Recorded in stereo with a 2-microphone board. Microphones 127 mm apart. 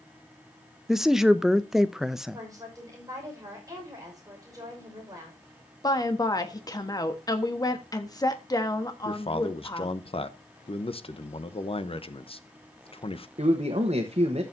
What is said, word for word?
This is your birthday present. Burnslifton invited her and her escort to join him in Blount. By and by he came out, and we went and sat down Your on Your father was John Platt, who enlisted in one of the line regiments. twenty-four It would be only a few minutes.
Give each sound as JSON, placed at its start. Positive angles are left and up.
{"t": 0.9, "sound": "a woman speaking", "side_deg": -5, "distance_m": 0.6}
{"t": 2.3, "sound": "a woman speaking", "side_deg": -30, "distance_m": 5.5}
{"t": 5.8, "sound": "a woman speaking", "side_deg": 30, "distance_m": 1.4}
{"t": 9.1, "sound": "a man speaking", "side_deg": 50, "distance_m": 1.0}
{"t": 13.4, "sound": "a man speaking", "side_deg": -60, "distance_m": 1.3}